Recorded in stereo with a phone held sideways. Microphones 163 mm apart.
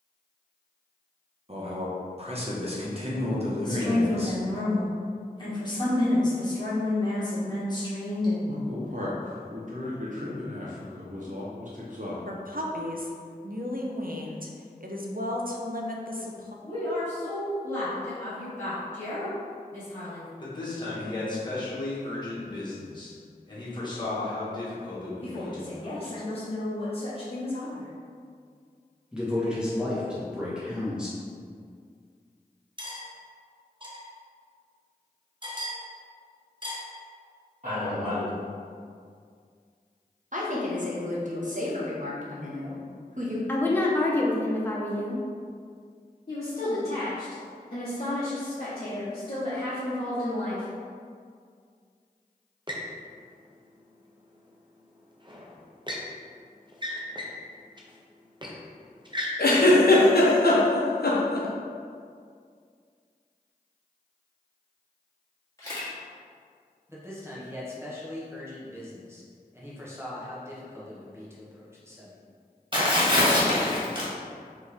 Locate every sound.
1.5 s a man speaking: 40° right (ahead or behind), 0.9 m
3.6 s a woman speaking: 25° left (ahead or behind), 1.5 m
8.5 s a man speaking: 55° right (ahead or behind), 0.6 m
12.3 s a woman speaking: 65° right (ahead or behind), 0.5 m
16.6 s a woman speaking: 20° left (ahead or behind), 2.0 m
20.4 s a man speaking: 30° left (ahead or behind), 1.5 m
25.2 s a woman speaking: 40° left (ahead or behind), 1.0 m
29.1 s a man speaking: 5° right (ahead or behind), 1.4 m
32.8 s cutlery clinking: 30° right (ahead or behind), 0.6 m
37.6 s a man speaking: 50° right (ahead or behind), 1.1 m
40.3 s a woman speaking: 55° right (ahead or behind), 1.0 m
43.5 s a woman speaking: 15° left (ahead or behind), 0.5 m
46.3 s a woman speaking: 40° left (ahead or behind), 1.0 m
52.7 s a squeak: 30° right (ahead or behind), 0.5 m
59.4 s a giggle: 75° left (ahead or behind), 0.8 m
65.6 s a camera shutter: 20° left (ahead or behind), 1.6 m
66.9 s a man speaking: 15° right (ahead or behind), 1.1 m
72.7 s tearing paper: 30° right (ahead or behind), 1.4 m